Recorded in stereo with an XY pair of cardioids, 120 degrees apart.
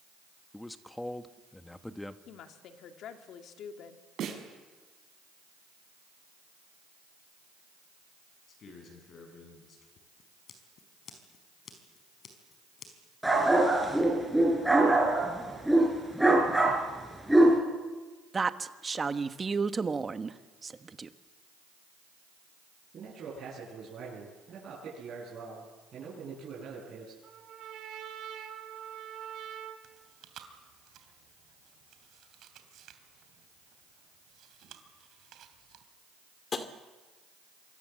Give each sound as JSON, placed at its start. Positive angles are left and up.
{"t": 0.5, "sound": "a man speaking", "azimuth_deg": 10, "distance_m": 1.2}
{"t": 2.3, "sound": "a woman speaking", "azimuth_deg": 65, "distance_m": 2.0}
{"t": 4.2, "sound": "a snare drum", "azimuth_deg": -55, "distance_m": 6.5}
{"t": 8.5, "sound": "a man speaking", "azimuth_deg": 50, "distance_m": 9.0}
{"t": 10.0, "sound": "scissors", "azimuth_deg": 50, "distance_m": 5.0}
{"t": 13.2, "sound": "a dog barking", "azimuth_deg": 0, "distance_m": 6.0}
{"t": 18.3, "sound": "a woman speaking", "azimuth_deg": -20, "distance_m": 1.3}
{"t": 22.9, "sound": "a man speaking", "azimuth_deg": -40, "distance_m": 9.5}
{"t": 27.2, "sound": "a trumpet", "azimuth_deg": -65, "distance_m": 6.5}
{"t": 29.8, "sound": "chewing", "azimuth_deg": -60, "distance_m": 3.0}
{"t": 36.5, "sound": "tapping", "azimuth_deg": 35, "distance_m": 2.5}